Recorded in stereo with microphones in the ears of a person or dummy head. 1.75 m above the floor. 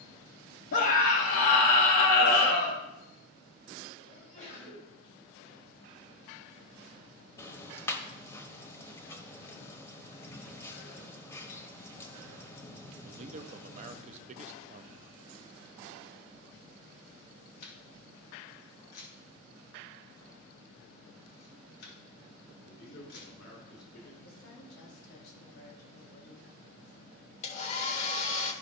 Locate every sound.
0.7 s a scream: 90° left, 1.4 m
4.1 s a sneeze: 45° left (ahead or behind), 4 m
7.4 s ticking: 15° left (ahead or behind), 1.0 m
13.0 s a man speaking: 40° right (ahead or behind), 0.6 m
17.6 s a camera shutter: 65° left (ahead or behind), 2 m
22.6 s a man speaking: 70° left (ahead or behind), 2.5 m
24.2 s a woman speaking: 70° left (ahead or behind), 1.9 m
27.4 s a hair dryer: 45° left (ahead or behind), 1.0 m